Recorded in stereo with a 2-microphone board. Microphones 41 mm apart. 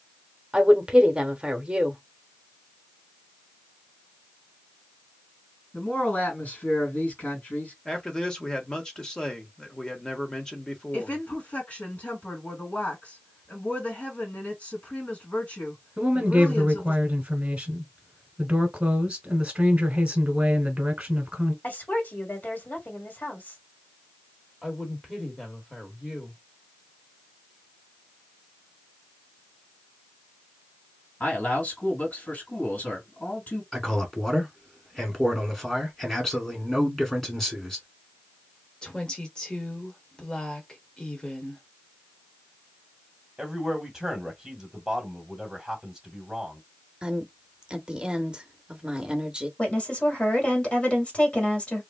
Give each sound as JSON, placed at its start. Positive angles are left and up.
{"t": 0.5, "sound": "a woman speaking", "side_deg": -25, "distance_m": 0.8}
{"t": 5.7, "sound": "a man speaking", "side_deg": 45, "distance_m": 2.5}
{"t": 7.8, "sound": "a man speaking", "side_deg": 20, "distance_m": 0.9}
{"t": 10.9, "sound": "a woman speaking", "side_deg": 45, "distance_m": 2.0}
{"t": 16.0, "sound": "a woman speaking", "side_deg": -30, "distance_m": 1.1}
{"t": 21.6, "sound": "a woman speaking", "side_deg": 55, "distance_m": 1.7}
{"t": 24.6, "sound": "a woman speaking", "side_deg": 15, "distance_m": 1.3}
{"t": 31.2, "sound": "a man speaking", "side_deg": 45, "distance_m": 2.0}
{"t": 33.7, "sound": "a man speaking", "side_deg": 10, "distance_m": 1.2}
{"t": 38.8, "sound": "a woman speaking", "side_deg": 20, "distance_m": 0.9}
{"t": 43.4, "sound": "a man speaking", "side_deg": -5, "distance_m": 1.4}
{"t": 47.0, "sound": "a woman speaking", "side_deg": -20, "distance_m": 0.8}
{"t": 49.6, "sound": "a woman speaking", "side_deg": 35, "distance_m": 1.6}